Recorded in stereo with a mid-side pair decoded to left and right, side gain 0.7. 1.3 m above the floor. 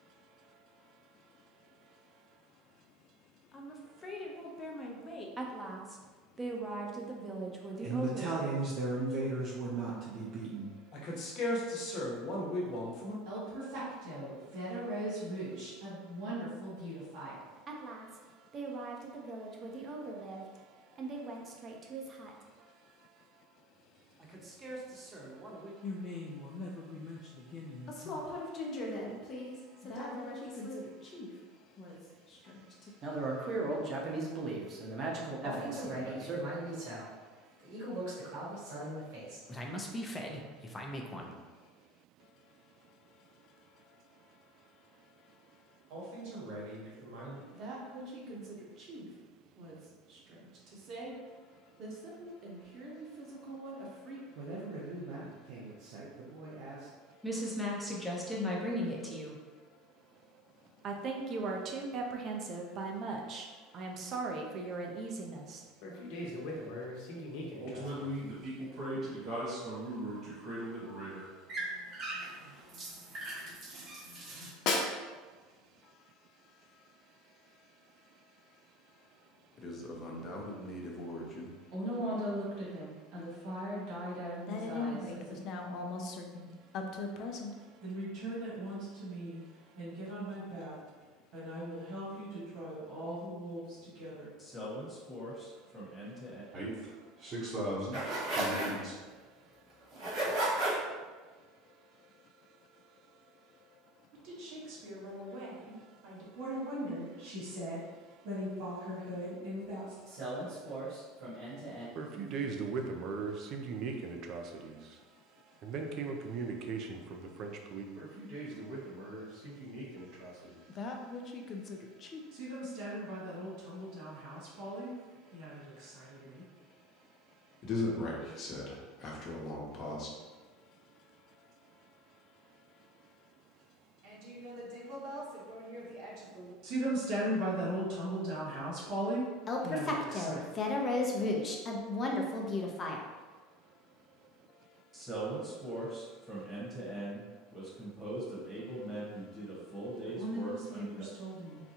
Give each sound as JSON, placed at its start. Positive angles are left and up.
{"t": 3.5, "sound": "a woman speaking", "azimuth_deg": 25, "distance_m": 0.8}
{"t": 5.4, "sound": "a woman speaking", "azimuth_deg": -15, "distance_m": 0.7}
{"t": 7.8, "sound": "a man speaking", "azimuth_deg": -50, "distance_m": 0.6}
{"t": 10.9, "sound": "a man speaking", "azimuth_deg": 50, "distance_m": 1.1}
{"t": 13.2, "sound": "a woman speaking", "azimuth_deg": -65, "distance_m": 2.0}
{"t": 17.7, "sound": "a woman speaking", "azimuth_deg": -30, "distance_m": 0.7}
{"t": 24.2, "sound": "a man speaking", "azimuth_deg": -20, "distance_m": 1.0}
{"t": 25.8, "sound": "a man speaking", "azimuth_deg": 45, "distance_m": 0.5}
{"t": 27.9, "sound": "a woman speaking", "azimuth_deg": 45, "distance_m": 0.9}
{"t": 29.8, "sound": "a woman speaking", "azimuth_deg": 35, "distance_m": 0.7}
{"t": 33.0, "sound": "a man speaking", "azimuth_deg": -40, "distance_m": 0.9}
{"t": 35.4, "sound": "a man speaking", "azimuth_deg": -65, "distance_m": 1.7}
{"t": 39.5, "sound": "a man speaking", "azimuth_deg": 20, "distance_m": 0.6}
{"t": 45.9, "sound": "a man speaking", "azimuth_deg": -70, "distance_m": 1.8}
{"t": 47.5, "sound": "a woman speaking", "azimuth_deg": -45, "distance_m": 1.1}
{"t": 54.4, "sound": "a man speaking", "azimuth_deg": -70, "distance_m": 0.7}
{"t": 57.2, "sound": "a woman speaking", "azimuth_deg": 5, "distance_m": 0.8}
{"t": 60.8, "sound": "a woman speaking", "azimuth_deg": -45, "distance_m": 0.7}
{"t": 65.8, "sound": "a man speaking", "azimuth_deg": 70, "distance_m": 0.9}
{"t": 67.6, "sound": "a man speaking", "azimuth_deg": -50, "distance_m": 1.5}
{"t": 71.5, "sound": "a squeak", "azimuth_deg": -40, "distance_m": 1.0}
{"t": 74.7, "sound": "a snare drum", "azimuth_deg": 60, "distance_m": 0.6}
{"t": 79.6, "sound": "a man speaking", "azimuth_deg": 35, "distance_m": 0.7}
{"t": 81.7, "sound": "a woman speaking", "azimuth_deg": -60, "distance_m": 1.8}
{"t": 84.5, "sound": "a woman speaking", "azimuth_deg": 55, "distance_m": 0.5}
{"t": 87.8, "sound": "a woman speaking", "azimuth_deg": -55, "distance_m": 1.6}
{"t": 94.4, "sound": "a man speaking", "azimuth_deg": 5, "distance_m": 1.3}
{"t": 96.5, "sound": "a man speaking", "azimuth_deg": -35, "distance_m": 1.0}
{"t": 97.9, "sound": "a zipper", "azimuth_deg": -60, "distance_m": 1.7}
{"t": 104.1, "sound": "a woman speaking", "azimuth_deg": -65, "distance_m": 1.3}
{"t": 106.3, "sound": "a woman speaking", "azimuth_deg": -65, "distance_m": 1.9}
{"t": 110.0, "sound": "a man speaking", "azimuth_deg": -65, "distance_m": 1.7}
{"t": 112.0, "sound": "a man speaking", "azimuth_deg": -50, "distance_m": 0.5}
{"t": 118.0, "sound": "a man speaking", "azimuth_deg": -65, "distance_m": 1.9}
{"t": 120.7, "sound": "a woman speaking", "azimuth_deg": 40, "distance_m": 0.5}
{"t": 122.3, "sound": "a woman speaking", "azimuth_deg": -65, "distance_m": 1.9}
{"t": 127.6, "sound": "a man speaking", "azimuth_deg": 45, "distance_m": 1.0}
{"t": 134.0, "sound": "a woman speaking", "azimuth_deg": -70, "distance_m": 1.5}
{"t": 136.6, "sound": "a woman speaking", "azimuth_deg": -65, "distance_m": 1.8}
{"t": 139.5, "sound": "a woman speaking", "azimuth_deg": 30, "distance_m": 0.7}
{"t": 144.9, "sound": "a man speaking", "azimuth_deg": -20, "distance_m": 1.2}
{"t": 150.1, "sound": "a woman speaking", "azimuth_deg": -60, "distance_m": 1.6}